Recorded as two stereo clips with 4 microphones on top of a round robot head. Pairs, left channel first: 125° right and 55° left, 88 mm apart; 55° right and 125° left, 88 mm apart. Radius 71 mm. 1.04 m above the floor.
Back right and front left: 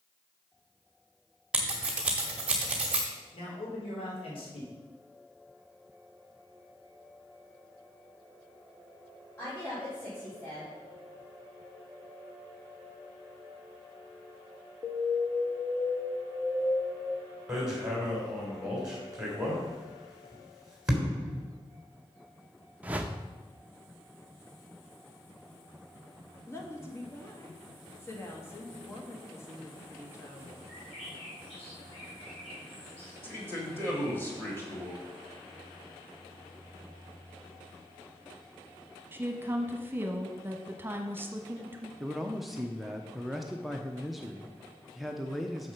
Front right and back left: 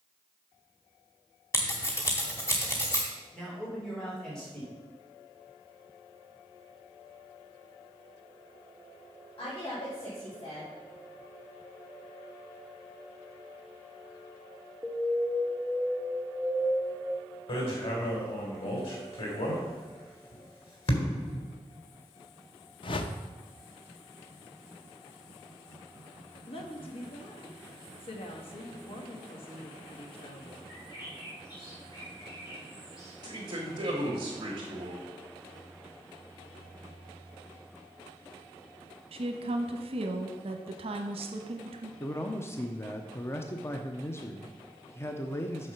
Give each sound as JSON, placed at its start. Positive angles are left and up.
{"t": 1.5, "sound": "scissors", "azimuth_deg": -15, "distance_m": 0.8}
{"t": 3.3, "sound": "a man speaking", "azimuth_deg": -135, "distance_m": 3.5}
{"t": 9.4, "sound": "a woman speaking", "azimuth_deg": -70, "distance_m": 4.0}
{"t": 14.8, "sound": "an alarm", "azimuth_deg": -130, "distance_m": 1.1}
{"t": 17.5, "sound": "hammering", "azimuth_deg": -30, "distance_m": 3.5}
{"t": 22.8, "sound": "a whoosh", "azimuth_deg": -20, "distance_m": 0.6}
{"t": 26.5, "sound": "a woman speaking", "azimuth_deg": -65, "distance_m": 1.6}
{"t": 30.7, "sound": "a bird", "azimuth_deg": -105, "distance_m": 3.5}
{"t": 33.2, "sound": "a man speaking", "azimuth_deg": 170, "distance_m": 2.0}
{"t": 39.1, "sound": "a woman speaking", "azimuth_deg": 120, "distance_m": 1.0}
{"t": 42.0, "sound": "a man speaking", "azimuth_deg": -35, "distance_m": 0.7}